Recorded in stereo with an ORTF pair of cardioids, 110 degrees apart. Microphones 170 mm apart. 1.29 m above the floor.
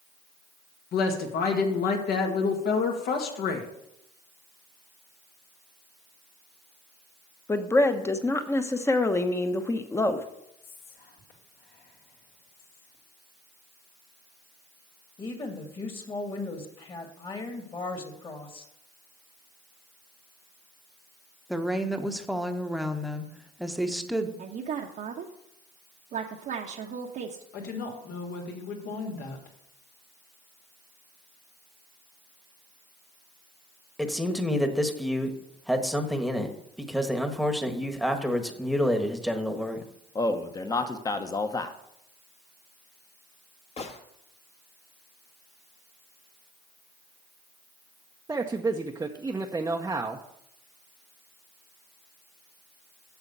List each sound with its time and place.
0.9 s a woman speaking: 65° left, 2 m
7.5 s a woman speaking: 15° left, 1.1 m
10.6 s whispering: 60° left, 2.5 m
15.2 s a woman speaking: 30° left, 2 m
21.5 s a woman speaking: straight ahead, 1.1 m
24.4 s a woman speaking: 55° right, 1.0 m
27.5 s a woman speaking: 70° left, 2.5 m
34.0 s a man speaking: straight ahead, 1.4 m
40.1 s a man speaking: 25° left, 1.2 m
43.8 s a gunshot: 40° left, 1.5 m
48.3 s a man speaking: 15° right, 0.8 m